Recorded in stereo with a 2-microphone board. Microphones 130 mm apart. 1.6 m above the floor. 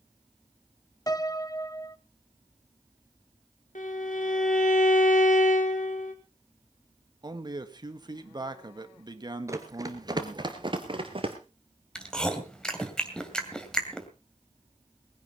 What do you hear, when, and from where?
1.1 s a piano: 30° left (ahead or behind), 0.6 m
3.8 s a violin: 75° left (ahead or behind), 2 m
7.2 s a man speaking: 35° right (ahead or behind), 1.8 m
9.5 s running footsteps: 25° right (ahead or behind), 1.8 m; by 11.4 s 45° right (ahead or behind), 2.5 m
11.9 s chewing: 5° left (ahead or behind), 2.5 m